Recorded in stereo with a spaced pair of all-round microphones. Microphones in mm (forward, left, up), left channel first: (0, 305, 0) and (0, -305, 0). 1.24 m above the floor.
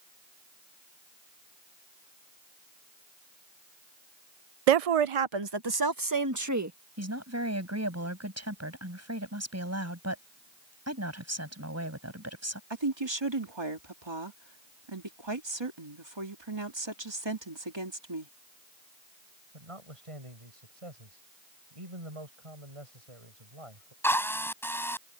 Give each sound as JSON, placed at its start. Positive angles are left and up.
{"t": 4.7, "sound": "a woman speaking", "side_deg": -75}
{"t": 7.0, "sound": "a woman speaking", "side_deg": -25}
{"t": 12.7, "sound": "a woman speaking", "side_deg": -45}
{"t": 19.5, "sound": "a man speaking", "side_deg": -60}
{"t": 24.0, "sound": "a drill", "side_deg": 5}